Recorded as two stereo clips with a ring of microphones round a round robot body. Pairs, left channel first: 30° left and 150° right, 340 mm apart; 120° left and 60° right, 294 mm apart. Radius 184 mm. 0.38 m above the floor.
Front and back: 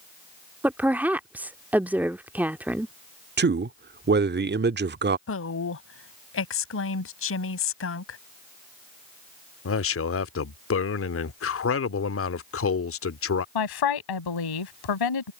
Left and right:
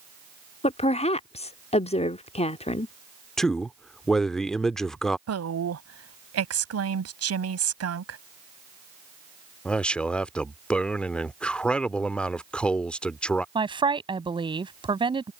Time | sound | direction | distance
0.6 | a woman speaking | 135° left | ?
3.4 | a man speaking | 155° right | ?
5.3 | a woman speaking | 25° right | ?
9.7 | a man speaking | 35° left | ?
13.6 | a woman speaking | 15° left | ?